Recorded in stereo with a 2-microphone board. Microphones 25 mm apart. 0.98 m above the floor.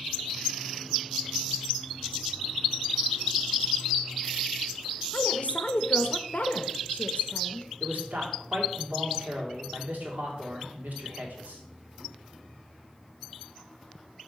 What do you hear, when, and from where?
5.1 s a woman speaking: 55° left (ahead or behind), 0.9 m
7.8 s a man speaking: 80° right, 2 m